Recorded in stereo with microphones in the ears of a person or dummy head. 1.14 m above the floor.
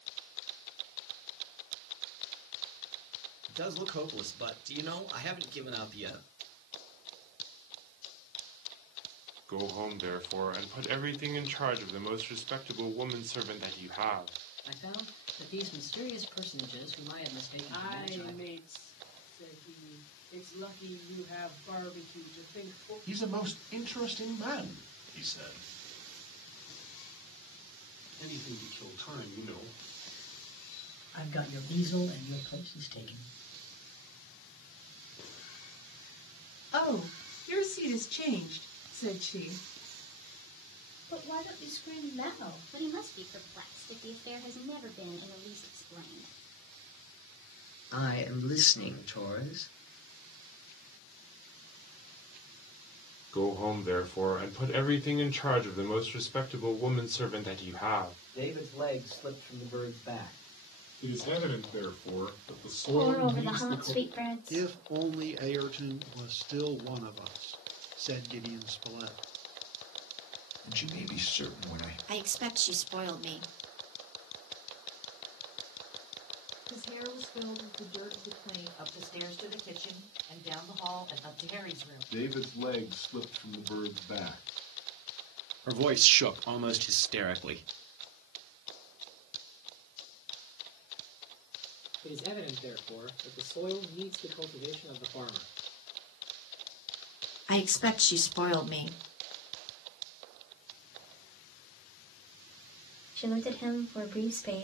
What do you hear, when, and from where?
3.5 s a man speaking: 50° right (ahead or behind), 1.1 m
9.5 s a man speaking: 50° right (ahead or behind), 0.6 m
14.7 s a man speaking: 75° left (ahead or behind), 1.6 m
17.7 s a woman speaking: 60° left (ahead or behind), 1.2 m
23.1 s a man speaking: centre (ahead or behind), 2 m
28.2 s a man speaking: 10° left (ahead or behind), 2 m
31.1 s a man speaking: 65° left (ahead or behind), 1.6 m
36.7 s a woman speaking: 60° left (ahead or behind), 1.3 m
41.1 s a woman speaking: 35° left (ahead or behind), 2.5 m
42.7 s a woman speaking: 20° right (ahead or behind), 0.9 m
47.9 s a man speaking: 65° left (ahead or behind), 1.0 m
53.3 s a man speaking: 15° left (ahead or behind), 0.8 m
58.4 s a man speaking: 15° left (ahead or behind), 2.5 m
61.0 s a man speaking: 40° left (ahead or behind), 1.9 m
62.9 s a woman speaking: 10° left (ahead or behind), 2 m
64.5 s a man speaking: 45° right (ahead or behind), 0.7 m
70.6 s a man speaking: 70° left (ahead or behind), 1.4 m
72.1 s a woman speaking: 35° right (ahead or behind), 0.7 m
76.7 s a woman speaking: 30° left (ahead or behind), 1.1 m
78.8 s a man speaking: 5° left (ahead or behind), 1.7 m
82.1 s a man speaking: 80° left, 1.6 m
85.7 s a man speaking: 70° right (ahead or behind), 0.6 m
92.0 s a man speaking: 40° left (ahead or behind), 1.6 m
97.5 s a woman speaking: 55° left (ahead or behind), 1.0 m
103.2 s a woman speaking: 5° left (ahead or behind), 2 m